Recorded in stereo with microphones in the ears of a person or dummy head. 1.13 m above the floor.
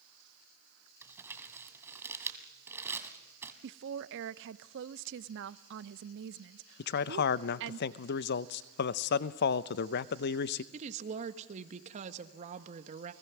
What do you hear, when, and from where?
1.0 s crumpling: 10° right (ahead or behind), 1.9 m
3.6 s a woman speaking: 65° right (ahead or behind), 0.7 m
6.8 s a man speaking: 55° left (ahead or behind), 0.6 m
10.7 s a woman speaking: 40° right (ahead or behind), 1.3 m